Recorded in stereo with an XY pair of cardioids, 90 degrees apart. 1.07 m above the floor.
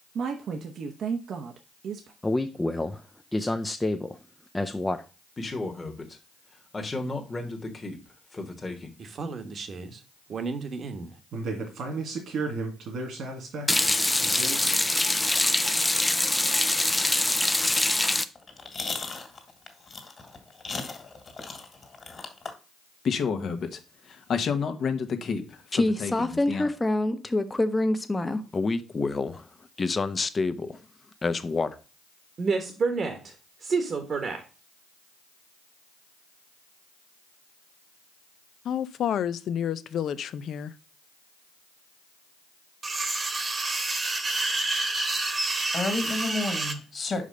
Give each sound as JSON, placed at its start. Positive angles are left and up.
{"t": 0.1, "sound": "a woman speaking", "azimuth_deg": -70, "distance_m": 1.0}
{"t": 2.2, "sound": "a man speaking", "azimuth_deg": 10, "distance_m": 0.6}
{"t": 5.4, "sound": "a man speaking", "azimuth_deg": 20, "distance_m": 1.4}
{"t": 9.0, "sound": "a man speaking", "azimuth_deg": -55, "distance_m": 1.3}
{"t": 11.3, "sound": "a man speaking", "azimuth_deg": -70, "distance_m": 2.5}
{"t": 13.7, "sound": "a running tap", "azimuth_deg": 10, "distance_m": 0.6}
{"t": 18.4, "sound": "chewing", "azimuth_deg": 40, "distance_m": 2.0}
{"t": 23.1, "sound": "a man speaking", "azimuth_deg": 60, "distance_m": 1.2}
{"t": 25.7, "sound": "a woman speaking", "azimuth_deg": 15, "distance_m": 1.0}
{"t": 28.5, "sound": "a man speaking", "azimuth_deg": 30, "distance_m": 0.8}
{"t": 32.4, "sound": "a woman speaking", "azimuth_deg": -50, "distance_m": 1.3}
{"t": 38.6, "sound": "a woman speaking", "azimuth_deg": 65, "distance_m": 0.6}
{"t": 42.8, "sound": "cutlery clinking", "azimuth_deg": -35, "distance_m": 1.3}
{"t": 45.7, "sound": "a woman speaking", "azimuth_deg": 40, "distance_m": 2.0}